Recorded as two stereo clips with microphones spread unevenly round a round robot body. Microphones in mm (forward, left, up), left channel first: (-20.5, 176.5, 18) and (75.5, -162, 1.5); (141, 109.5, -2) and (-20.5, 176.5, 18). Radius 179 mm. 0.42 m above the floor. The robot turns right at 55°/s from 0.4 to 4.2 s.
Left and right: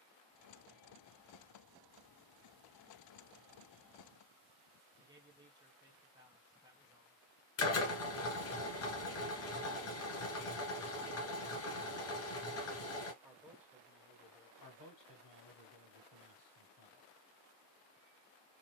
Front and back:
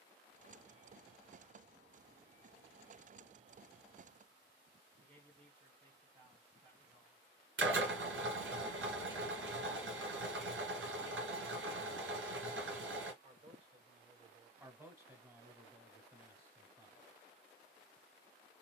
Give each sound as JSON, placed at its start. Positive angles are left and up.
{"t": 5.0, "sound": "a man speaking", "azimuth_deg": -145, "distance_m": 1.5}
{"t": 7.6, "sound": "a drill", "azimuth_deg": 160, "distance_m": 1.8}
{"t": 13.2, "sound": "a man speaking", "azimuth_deg": -155, "distance_m": 1.4}
{"t": 14.6, "sound": "a man speaking", "azimuth_deg": 85, "distance_m": 1.6}